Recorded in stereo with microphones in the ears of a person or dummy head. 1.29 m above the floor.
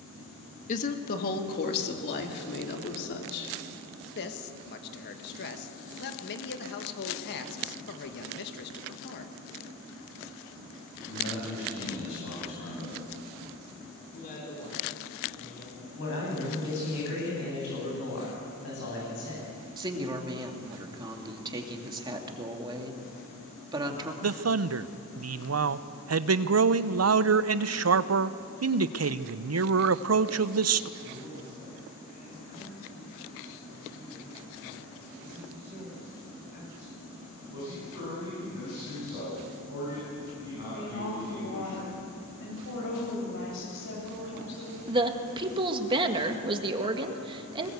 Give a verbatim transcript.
Isn't the whole course of life made up of such? This, much to her distress, left many of the household tasks for her young mistress to perform. What have you seen as far as growth? What I know is he agreed and it told her more. That's all I can say. Singular man, muttered Condi, taking his hat to go away. But on turning... The thunder, meanwhile, had been growing louder and sharper, indicating the nearer approach of the storm. The People's Banner was the organ, and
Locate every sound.
0.7 s a woman speaking: 40° left (ahead or behind), 2 m; by 3.5 s 60° left (ahead or behind), 4 m
4.2 s a man speaking: 55° left (ahead or behind), 1.9 m
10.9 s a man speaking: 75° left (ahead or behind), 7.5 m
14.1 s a man speaking: 40° left (ahead or behind), 5 m
16.0 s a man speaking: 70° left (ahead or behind), 9.5 m
19.8 s a woman speaking: 30° right (ahead or behind), 2.5 m
24.2 s a man speaking: 70° right (ahead or behind), 0.7 m
31.0 s a man speaking: 45° left (ahead or behind), 8.5 m
37.5 s a man speaking: 70° left (ahead or behind), 9 m
40.7 s a woman speaking: 70° left (ahead or behind), 8.5 m
44.9 s a woman speaking: 30° right (ahead or behind), 1.8 m